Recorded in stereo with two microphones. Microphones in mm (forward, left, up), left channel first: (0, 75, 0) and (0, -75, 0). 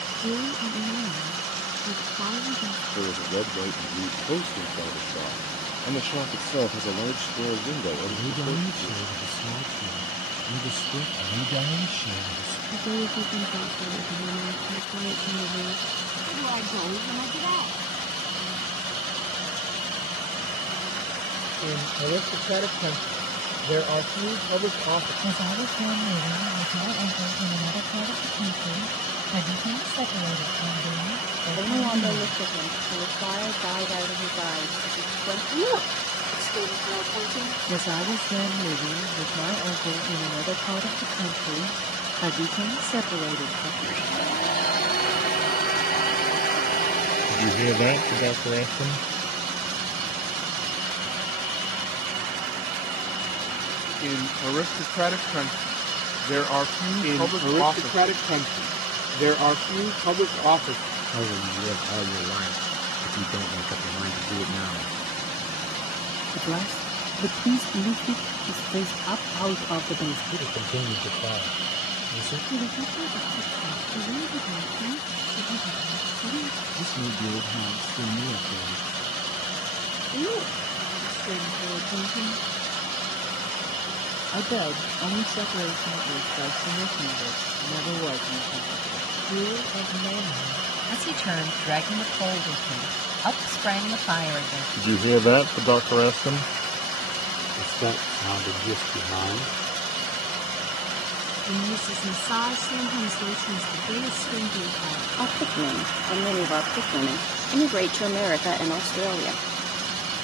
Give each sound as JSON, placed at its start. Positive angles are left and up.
{"t": 0.2, "sound": "a woman speaking", "side_deg": -30}
{"t": 3.0, "sound": "a man speaking", "side_deg": 50}
{"t": 8.1, "sound": "a man speaking", "side_deg": 30}
{"t": 11.2, "sound": "a man speaking", "side_deg": -55}
{"t": 12.7, "sound": "a woman speaking", "side_deg": 0}
{"t": 16.3, "sound": "a woman speaking", "side_deg": -50}
{"t": 21.6, "sound": "a man speaking", "side_deg": -75}
{"t": 25.2, "sound": "a woman speaking", "side_deg": -55}
{"t": 31.6, "sound": "a woman speaking", "side_deg": -5}
{"t": 35.5, "sound": "a woman speaking", "side_deg": -25}
{"t": 37.7, "sound": "a woman speaking", "side_deg": -15}
{"t": 43.8, "sound": "a blender", "side_deg": 80}
{"t": 47.3, "sound": "a man speaking", "side_deg": 80}
{"t": 54.0, "sound": "a man speaking", "side_deg": 5}
{"t": 57.0, "sound": "a man speaking", "side_deg": -60}
{"t": 61.1, "sound": "a man speaking", "side_deg": -20}
{"t": 66.3, "sound": "a man speaking", "side_deg": 25}
{"t": 70.3, "sound": "a man speaking", "side_deg": 50}
{"t": 72.5, "sound": "a woman speaking", "side_deg": 35}
{"t": 76.8, "sound": "a man speaking", "side_deg": 45}
{"t": 80.1, "sound": "a woman speaking", "side_deg": 15}
{"t": 84.3, "sound": "a woman speaking", "side_deg": 25}
{"t": 89.2, "sound": "a woman speaking", "side_deg": 75}
{"t": 90.9, "sound": "a woman speaking", "side_deg": -5}
{"t": 94.8, "sound": "a man speaking", "side_deg": 35}
{"t": 97.6, "sound": "a man speaking", "side_deg": 40}
{"t": 101.5, "sound": "a woman speaking", "side_deg": -15}
{"t": 105.2, "sound": "a woman speaking", "side_deg": 5}